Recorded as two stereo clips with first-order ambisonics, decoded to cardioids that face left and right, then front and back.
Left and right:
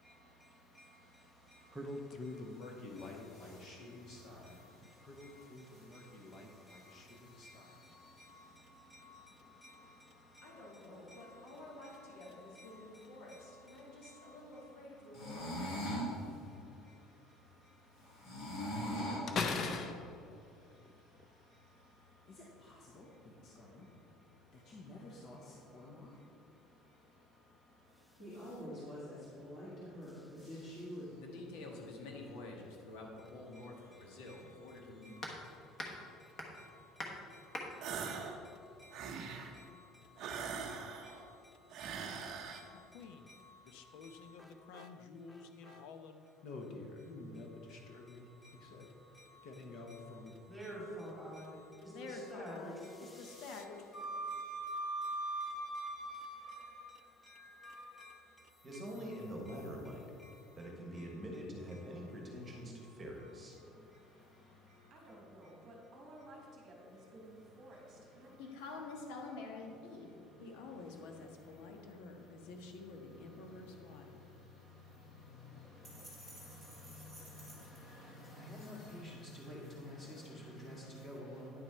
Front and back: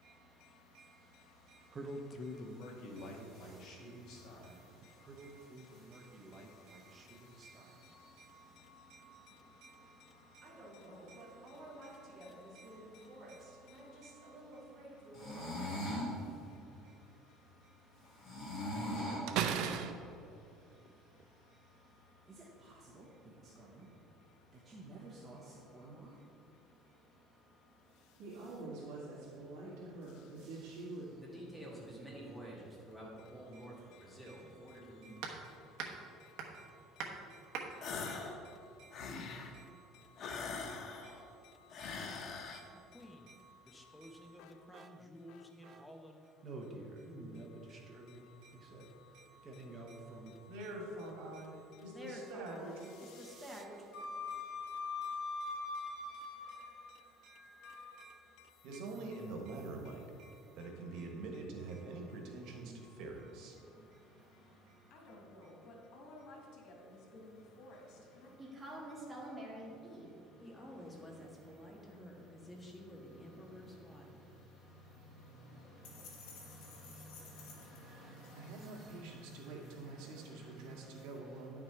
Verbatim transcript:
Hurtled through the murky light like a shooting star. Hurtled through the murky light like a shooting star. I don't know, but all our life together has been in the forest, and I'm just a little afraid of the world. Is it possible, he exclaimed, that you never saw a squirrel? He always was as polite to her as if she was. The details of his many voyages throughout the whole north of Brazil bordered the Queen, disposing of the crown jewels in Holland. No, dear, you never disturb me, he said, getting up from there. Thought I, is there, the stag, is the stag. It's only in the latter light that it can be admitted to have any pretensions to fairness. I don't know, but all our life together has been in the forest. You call Miss Fellenberry Eve. He always was as polite to her as if she were the Emperor's wife. I had no patience to wait until my sisters were dressed to go alone.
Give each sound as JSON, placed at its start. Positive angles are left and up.
{"t": 1.7, "sound": "a man speaking", "azimuth_deg": -155, "distance_m": 0.6}
{"t": 5.0, "sound": "a man speaking", "azimuth_deg": 125, "distance_m": 1.1}
{"t": 10.4, "sound": "a woman speaking", "azimuth_deg": 115, "distance_m": 2.5}
{"t": 15.1, "sound": "snoring", "azimuth_deg": 50, "distance_m": 3.0}
{"t": 19.3, "sound": "a door slam", "azimuth_deg": 150, "distance_m": 0.5}
{"t": 22.3, "sound": "a man speaking", "azimuth_deg": 120, "distance_m": 1.1}
{"t": 28.2, "sound": "a woman speaking", "azimuth_deg": 155, "distance_m": 2.0}
{"t": 31.2, "sound": "a man speaking", "azimuth_deg": 85, "distance_m": 1.7}
{"t": 35.2, "sound": "hammering", "azimuth_deg": 160, "distance_m": 1.1}
{"t": 37.8, "sound": "a gasp", "azimuth_deg": -50, "distance_m": 0.7}
{"t": 42.7, "sound": "a man speaking", "azimuth_deg": 85, "distance_m": 0.7}
{"t": 46.4, "sound": "a man speaking", "azimuth_deg": 115, "distance_m": 1.2}
{"t": 50.5, "sound": "a woman speaking", "azimuth_deg": -175, "distance_m": 2.0}
{"t": 51.9, "sound": "a woman speaking", "azimuth_deg": 85, "distance_m": 1.1}
{"t": 53.9, "sound": "a flute", "azimuth_deg": 30, "distance_m": 3.5}
{"t": 58.6, "sound": "a man speaking", "azimuth_deg": -160, "distance_m": 1.4}
{"t": 64.9, "sound": "a woman speaking", "azimuth_deg": -30, "distance_m": 1.9}
{"t": 68.4, "sound": "a woman speaking", "azimuth_deg": 100, "distance_m": 1.8}
{"t": 70.4, "sound": "a woman speaking", "azimuth_deg": 80, "distance_m": 1.3}
{"t": 75.8, "sound": "keys jangling", "azimuth_deg": 0, "distance_m": 2.5}
{"t": 78.3, "sound": "a man speaking", "azimuth_deg": 165, "distance_m": 1.9}